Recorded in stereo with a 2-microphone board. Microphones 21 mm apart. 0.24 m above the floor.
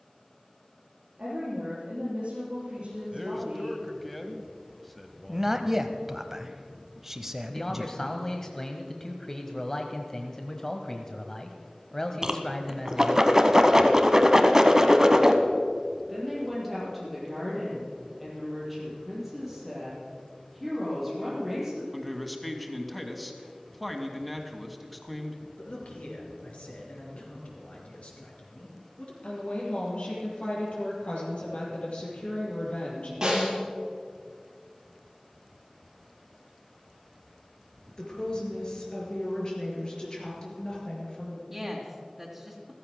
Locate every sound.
1.2 s a woman speaking: 60° right (ahead or behind), 6 m
3.1 s a man speaking: 5° left (ahead or behind), 1.2 m
5.3 s a man speaking: 10° right (ahead or behind), 0.9 m
7.5 s a man speaking: 25° left (ahead or behind), 1.2 m
12.2 s a whoosh: 25° right (ahead or behind), 1.2 m
16.1 s a woman speaking: 5° right (ahead or behind), 6 m
21.9 s a man speaking: 5° left (ahead or behind), 1.7 m
25.6 s a man speaking: 70° left (ahead or behind), 4.5 m
29.2 s a woman speaking: 60° left (ahead or behind), 5.5 m
33.2 s a snare drum: 30° right (ahead or behind), 5.5 m
38.0 s a woman speaking: 40° left (ahead or behind), 4.5 m
41.5 s a woman speaking: 5° right (ahead or behind), 2.0 m